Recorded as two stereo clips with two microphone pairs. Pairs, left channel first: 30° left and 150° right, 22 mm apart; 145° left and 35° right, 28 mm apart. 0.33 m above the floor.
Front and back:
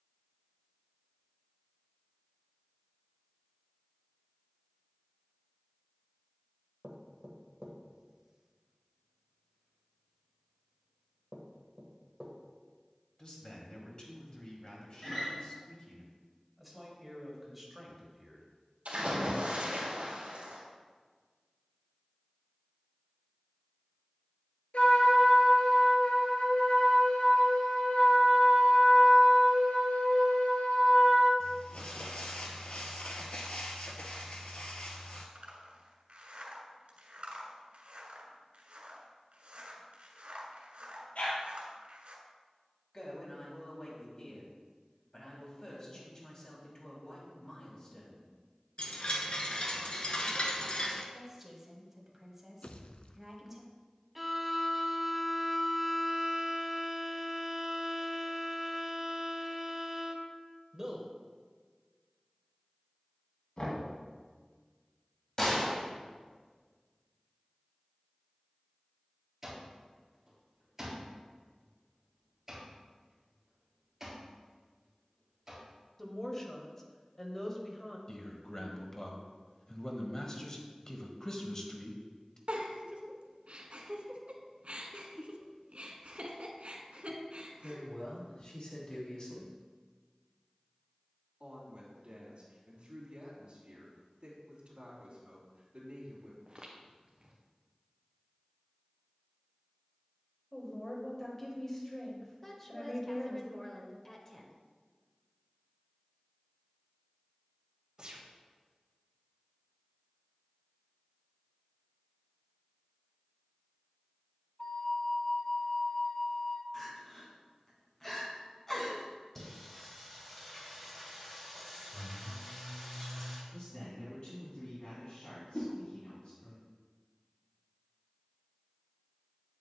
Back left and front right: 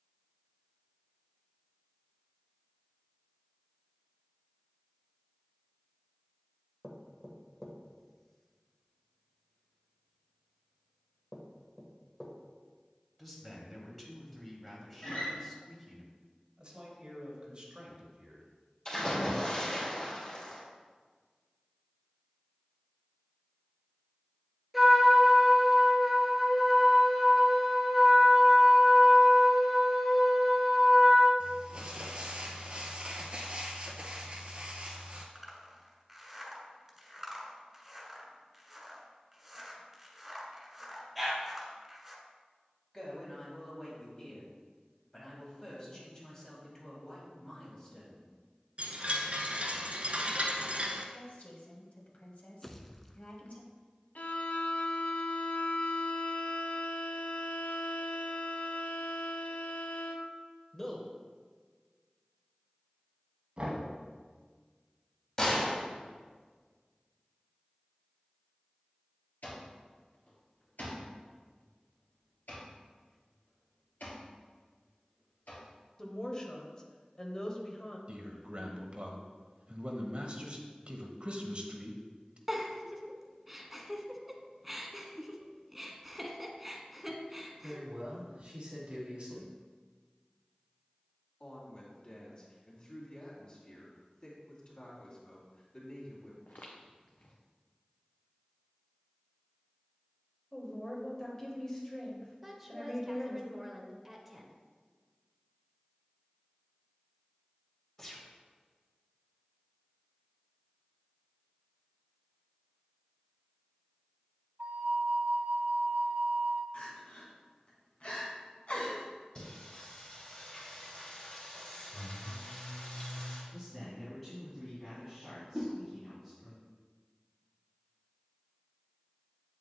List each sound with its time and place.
6.8 s knocking: 150° right, 1.2 m
13.2 s a man speaking: 55° left, 2 m
15.0 s a guitar: 100° left, 3 m
16.6 s a man speaking: 55° right, 1.9 m
18.9 s a splash: 155° right, 2 m
24.7 s a trumpet: 45° left, 1.4 m
31.4 s crumpling: 15° left, 1.3 m
35.4 s a zipper: 120° right, 1.3 m
41.1 s a dog barking: 45° left, 2 m
42.9 s a man speaking: 80° left, 2.5 m
48.8 s a chime: straight ahead, 1.0 m
51.1 s a woman speaking: 140° left, 1.7 m
52.6 s a pop: 55° left, 0.6 m
54.1 s a violin: 125° left, 0.7 m
60.7 s a man speaking: 170° right, 1.0 m
63.6 s knocking: 10° left, 2 m
65.4 s a gunshot: 85° left, 2 m
69.4 s an alarm clock: 140° left, 3.5 m
76.0 s a woman speaking: 90° left, 1.2 m
78.1 s a man speaking: 10° right, 1.2 m
82.5 s a giggle: 120° right, 0.8 m
87.6 s a man speaking: 5° left, 3 m
91.4 s a woman speaking: 170° right, 3 m
96.5 s footsteps: 160° left, 1.5 m
100.5 s a woman speaking: 90° left, 1.3 m
102.4 s a woman speaking: 35° left, 0.9 m
108.0 s a gunshot: 155° right, 1.6 m
114.6 s a flute: 25° right, 0.7 m
116.7 s crying: 105° left, 1.8 m
119.3 s singing: 100° left, 2.5 m
123.5 s a man speaking: 60° left, 3 m
125.5 s a whoosh: 35° left, 3.5 m